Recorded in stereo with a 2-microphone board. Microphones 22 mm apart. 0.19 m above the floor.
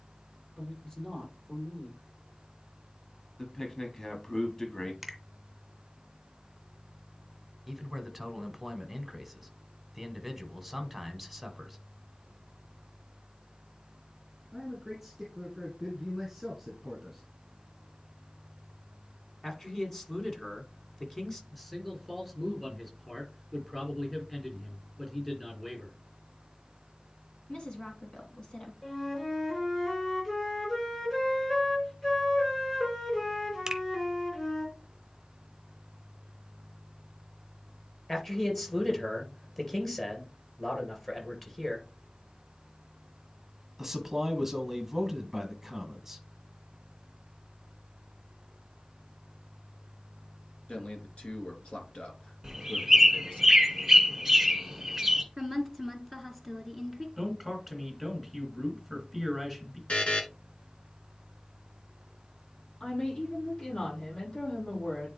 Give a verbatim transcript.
But it's not for me. The picnic cap proved a great. Even where the total employment increases, the individual sometimes suffers. I am a great stickler for a good view myself, said Porthos. After he had saluted her, the king's a single false move on his part would probably have ended him, but he did not waver. Missus Rockerbilt will sit him. After he had saluted her, the king said, loud enough for Edward to hear, "The supply was only voted by the Commons." Gently, the two were plucked up. From month to month, the hostility increased. Don't talk to me, don't, you brute, for fear I should be... I may even look in on him and throw him a word,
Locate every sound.
0.6 s a man speaking: 40° left (ahead or behind), 6 m
3.4 s a man speaking: 20° left (ahead or behind), 1.1 m
5.0 s a finger snap: 5° right (ahead or behind), 1.6 m
7.7 s a man speaking: 5° right (ahead or behind), 1.3 m
14.5 s a man speaking: 5° right (ahead or behind), 1.9 m
19.4 s a man speaking: 20° left (ahead or behind), 1.7 m
21.5 s a man speaking: 10° left (ahead or behind), 4 m
27.5 s a woman speaking: 40° left (ahead or behind), 2 m
28.8 s a flute: 25° left (ahead or behind), 3.5 m
33.7 s a finger snap: 25° right (ahead or behind), 1.0 m
38.1 s a man speaking: 20° left (ahead or behind), 3 m
43.8 s a man speaking: 15° right (ahead or behind), 1.5 m
50.7 s a man speaking: 60° left (ahead or behind), 2.5 m
52.4 s a bird: 10° right (ahead or behind), 1.5 m
55.4 s a woman speaking: 5° left (ahead or behind), 2 m
57.2 s a man speaking: 10° left (ahead or behind), 2.5 m
59.9 s a buzzer: 60° left (ahead or behind), 1.2 m
62.8 s a woman speaking: 35° left (ahead or behind), 5.5 m